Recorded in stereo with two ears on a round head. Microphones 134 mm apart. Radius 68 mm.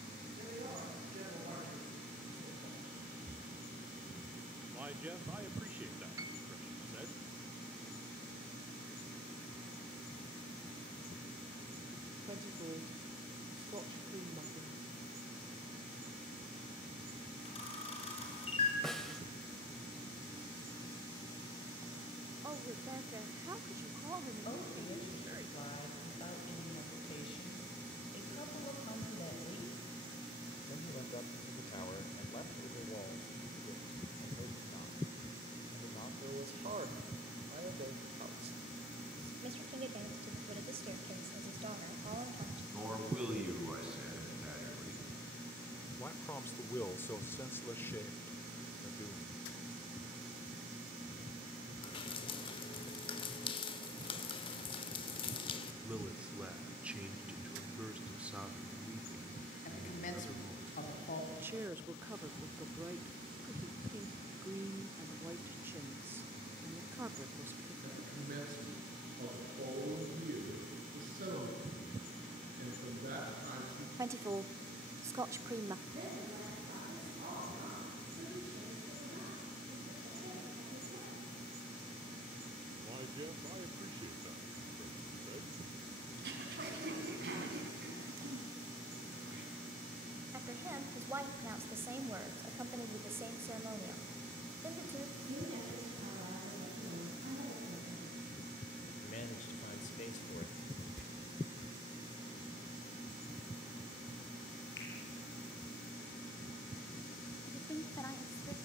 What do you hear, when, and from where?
0.4 s a man speaking: 45° right (ahead or behind), 8 m
3.3 s footsteps: 5° right (ahead or behind), 1.0 m; by 4.4 s 20° right (ahead or behind), 2.5 m
4.7 s a man speaking: 10° right (ahead or behind), 0.9 m
6.2 s a piano: 20° right (ahead or behind), 0.7 m
12.3 s a woman speaking: 30° right (ahead or behind), 1.1 m
17.4 s a camera shutter: 40° left (ahead or behind), 5 m
18.8 s a snare drum: centre (ahead or behind), 2 m
22.4 s a woman speaking: 20° right (ahead or behind), 0.7 m
24.4 s a woman speaking: 35° left (ahead or behind), 3 m
30.7 s a man speaking: 35° left (ahead or behind), 1.4 m
36.2 s a man speaking: 45° right (ahead or behind), 1.9 m
39.4 s a woman speaking: 40° right (ahead or behind), 2 m
42.7 s a man speaking: 5° right (ahead or behind), 5 m
46.0 s a man speaking: 15° left (ahead or behind), 0.9 m
51.8 s dripping: 35° left (ahead or behind), 0.9 m
55.8 s a man speaking: 10° right (ahead or behind), 1.4 m
59.6 s a man speaking: 55° left (ahead or behind), 3.5 m
61.3 s a woman speaking: 15° right (ahead or behind), 0.8 m
67.8 s a man speaking: 55° right (ahead or behind), 5.5 m
74.0 s a woman speaking: 20° right (ahead or behind), 0.7 m
75.9 s a woman speaking: 35° right (ahead or behind), 7 m
82.8 s a man speaking: 30° right (ahead or behind), 0.8 m
86.1 s throat clearing: 75° right (ahead or behind), 4.5 m
90.3 s a woman speaking: 15° right (ahead or behind), 2 m
95.2 s a woman speaking: 40° right (ahead or behind), 4.5 m
99.0 s a man speaking: 50° left (ahead or behind), 1.8 m
101.0 s a door slam: centre (ahead or behind), 0.8 m
104.8 s a finger snap: 80° left, 9 m
107.5 s a woman speaking: 20° left (ahead or behind), 1.0 m